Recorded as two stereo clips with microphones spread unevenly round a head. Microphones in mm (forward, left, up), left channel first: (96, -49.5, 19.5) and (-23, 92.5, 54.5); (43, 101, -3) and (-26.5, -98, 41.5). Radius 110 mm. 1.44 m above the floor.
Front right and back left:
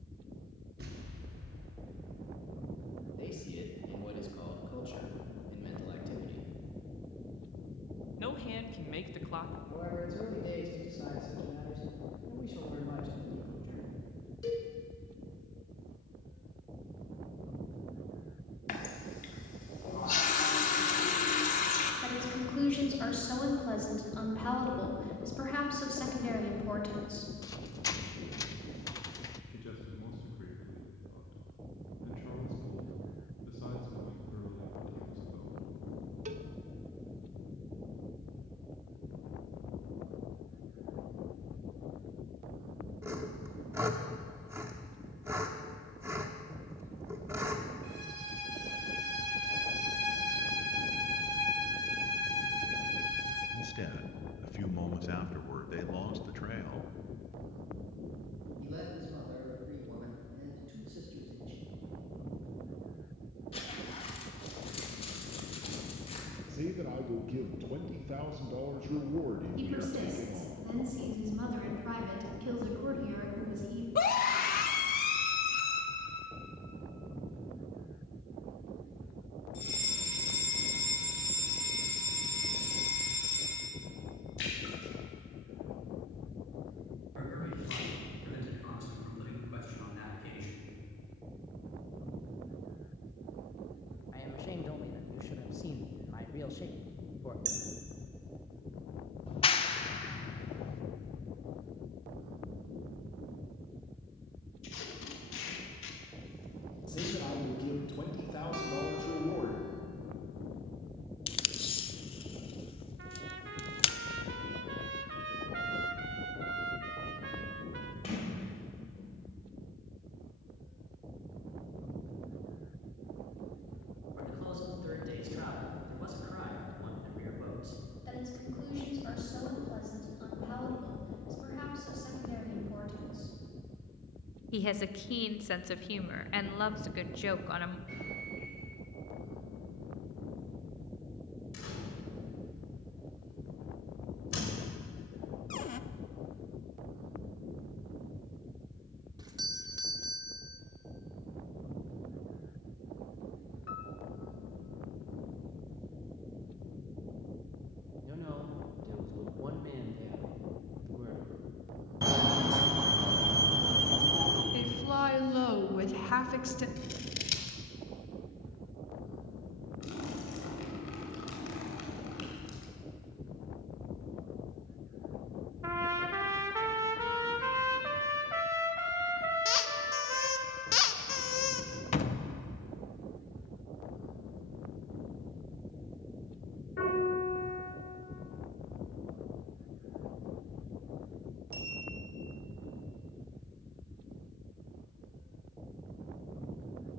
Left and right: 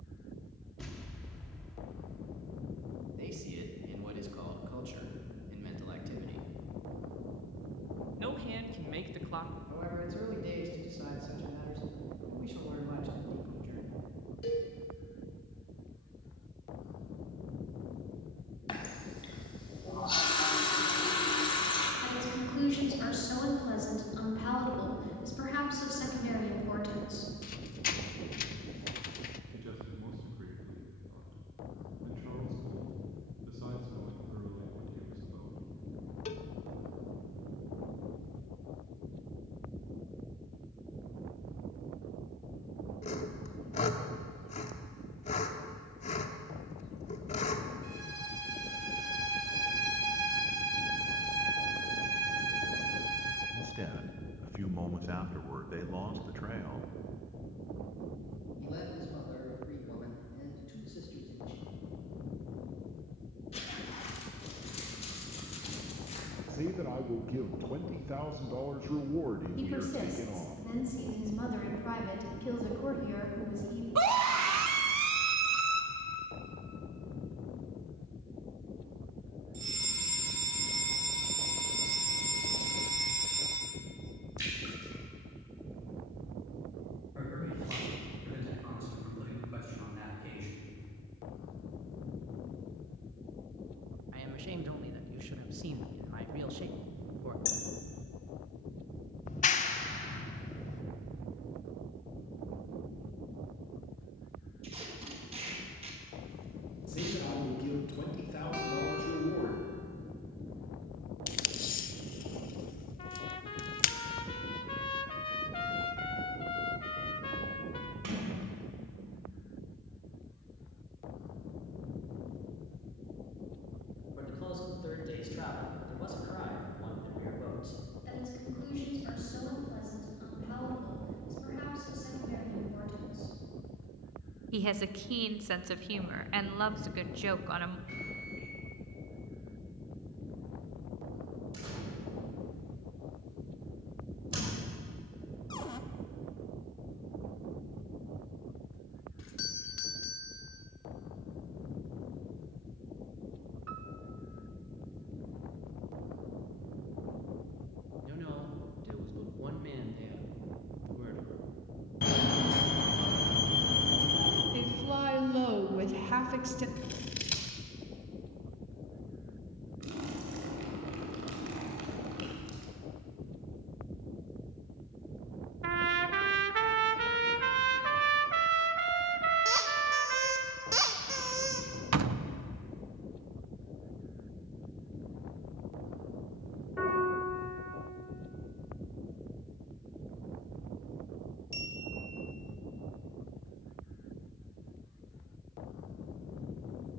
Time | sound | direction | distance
0.8 | an explosion | 165° left | 1.5 m
3.2 | a man speaking | 115° right | 2.5 m
8.2 | a woman speaking | 75° right | 1.2 m
9.7 | a man speaking | 125° right | 1.9 m
14.4 | a cowbell | 25° left | 5 m
18.7 | a running tap | straight ahead | 2 m
22.0 | a woman speaking | 35° left | 4 m
27.4 | a squeak | 25° left | 0.6 m
29.5 | a man speaking | 85° right | 1.5 m
36.2 | a cowbell | 135° left | 0.5 m
43.0 | sawing | 110° left | 1.0 m
47.8 | a violin | 175° left | 4 m
53.5 | a man speaking | 25° right | 1.1 m
58.6 | a man speaking | 115° left | 2 m
63.5 | a zipper | 10° left | 3 m
66.5 | a man speaking | straight behind | 0.7 m
69.6 | a woman speaking | 150° left | 3.5 m
74.0 | a scream | 100° right | 1.9 m
79.5 | a fire alarm | 90° right | 5.5 m
84.4 | a splash | 35° right | 5.5 m
87.2 | a man speaking | 30° right | 6 m
94.1 | a man speaking | 130° right | 1.0 m
97.5 | hammering | 115° left | 2 m
99.3 | a clap | 10° left | 1.2 m
104.6 | tape being pulled | 45° right | 2.5 m
106.9 | a man speaking | 20° left | 2.5 m
108.5 | a guitar | 165° left | 2.5 m
111.3 | tape being pulled | 15° left | 0.6 m
113.0 | a trumpet | 140° left | 0.7 m
118.0 | a sliding door | 115° right | 4 m
124.2 | a man speaking | 140° left | 4.5 m
128.1 | a woman speaking | 20° left | 8 m
134.5 | a woman speaking | 85° right | 0.6 m
137.9 | a microwave | 140° right | 5.5 m
141.5 | a door slam | 45° right | 5 m
145.5 | a cupboard door | straight ahead | 0.7 m
149.2 | a doorbell | 60° left | 1.2 m
153.7 | a piano | 95° right | 0.9 m
158.0 | a woman speaking | 155° right | 1.8 m
162.0 | a fire alarm | 55° left | 1.9 m
164.5 | a woman speaking | 55° right | 1.2 m
166.8 | scissors | 25° right | 1.6 m
169.8 | a splash | 85° right | 3 m
175.6 | a trumpet | 155° right | 0.8 m
179.4 | a squeak | 35° right | 1.0 m
181.9 | a door slam | 115° right | 0.6 m
186.8 | a piano | 25° right | 5.5 m
191.5 | a clink | 175° left | 2 m